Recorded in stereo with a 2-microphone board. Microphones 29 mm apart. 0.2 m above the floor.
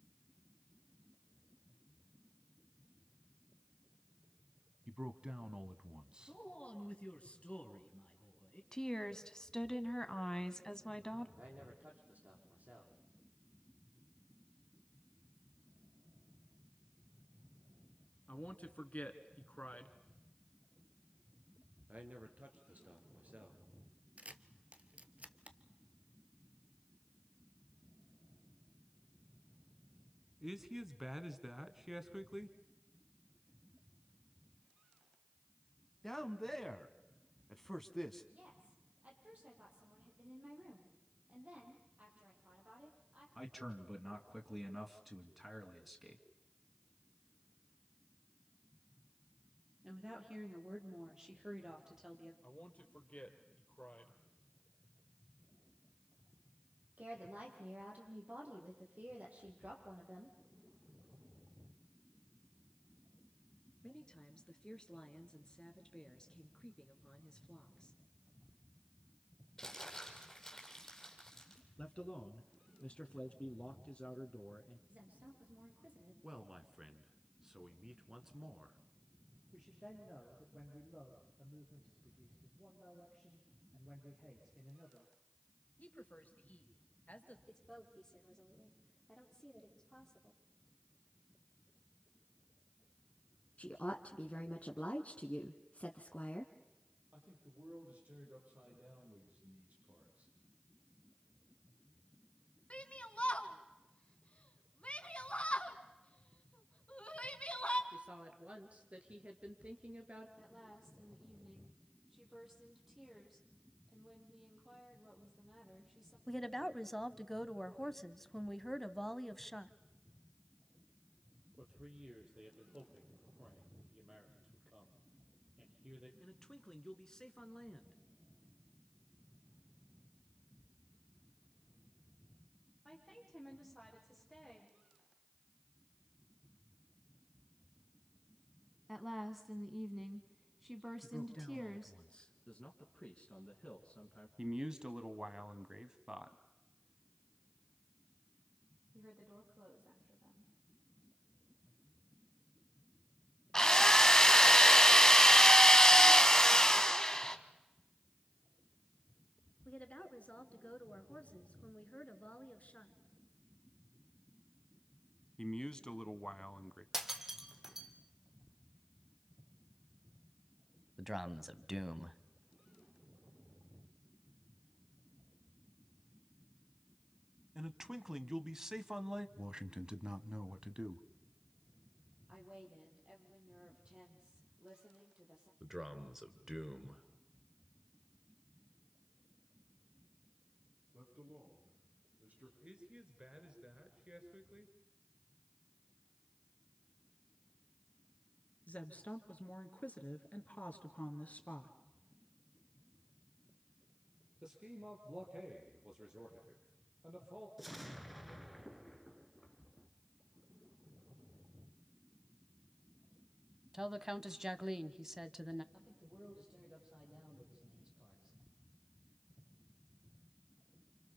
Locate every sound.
4.9 s a man speaking: 30° right (ahead or behind), 1.1 m
6.3 s a man speaking: 45° left (ahead or behind), 4.5 m
8.7 s a woman speaking: 20° left (ahead or behind), 1.5 m
11.4 s a man speaking: 70° right (ahead or behind), 8.5 m
18.3 s a man speaking: 55° left (ahead or behind), 2.5 m
21.9 s a man speaking: 65° right (ahead or behind), 3.5 m
24.2 s a camera shutter: 50° right (ahead or behind), 1.1 m
30.4 s a man speaking: 10° right (ahead or behind), 1.6 m
36.0 s a man speaking: 10° left (ahead or behind), 1.2 m
38.3 s a woman speaking: 60° right (ahead or behind), 8 m
43.4 s a man speaking: 5° right (ahead or behind), 2.5 m
49.8 s a woman speaking: 20° right (ahead or behind), 4.5 m
52.4 s a man speaking: 50° left (ahead or behind), 4 m
57.0 s a woman speaking: 70° right (ahead or behind), 7.5 m
63.8 s a woman speaking: 25° left (ahead or behind), 3.5 m
69.6 s crumpling: 10° left (ahead or behind), 8.5 m
71.8 s a man speaking: 45° left (ahead or behind), 1.7 m
74.9 s a woman speaking: 65° right (ahead or behind), 5 m
76.2 s a man speaking: 20° right (ahead or behind), 2 m
79.5 s a man speaking: 15° right (ahead or behind), 5 m
85.8 s a woman speaking: 70° left (ahead or behind), 4 m
87.5 s a woman speaking: 10° left (ahead or behind), 7.5 m
93.6 s a woman speaking: 50° left (ahead or behind), 1.8 m
97.1 s a man speaking: 70° right (ahead or behind), 9.5 m
102.7 s a shout: 45° left (ahead or behind), 2.5 m
107.9 s a woman speaking: 50° right (ahead or behind), 3.5 m
110.4 s a woman speaking: 10° right (ahead or behind), 6 m
116.3 s a woman speaking: 10° left (ahead or behind), 1.0 m
121.6 s a man speaking: 30° right (ahead or behind), 5 m
126.2 s a man speaking: 20° left (ahead or behind), 2.5 m
132.8 s a woman speaking: 5° right (ahead or behind), 8.5 m
138.9 s a woman speaking: 5° right (ahead or behind), 1.3 m
141.0 s a man speaking: 35° left (ahead or behind), 3 m
142.5 s a man speaking: 40° left (ahead or behind), 2.5 m
144.4 s a man speaking: 25° right (ahead or behind), 1.2 m
148.9 s a woman speaking: 75° right (ahead or behind), 8 m
153.5 s a drill: 20° left (ahead or behind), 1.6 m
159.7 s a woman speaking: 55° left (ahead or behind), 2.5 m
165.4 s a man speaking: 25° left (ahead or behind), 1.2 m
166.9 s breaking glass: 15° right (ahead or behind), 2.5 m
171.0 s a man speaking: 10° right (ahead or behind), 1.0 m
177.6 s a man speaking: 20° right (ahead or behind), 1.1 m
179.4 s a man speaking: 30° right (ahead or behind), 1.1 m
182.3 s a woman speaking: 40° right (ahead or behind), 6.5 m
185.6 s a man speaking: 10° right (ahead or behind), 2.5 m
190.9 s a man speaking: 80° right, 9.5 m
192.6 s a man speaking: 35° right (ahead or behind), 3.5 m
198.7 s a woman speaking: 60° left (ahead or behind), 3 m
204.4 s a man speaking: 30° right (ahead or behind), 4.5 m
207.6 s an explosion: 5° right (ahead or behind), 1.7 m
213.7 s a woman speaking: 15° right (ahead or behind), 1.0 m
215.7 s a man speaking: 35° right (ahead or behind), 8.5 m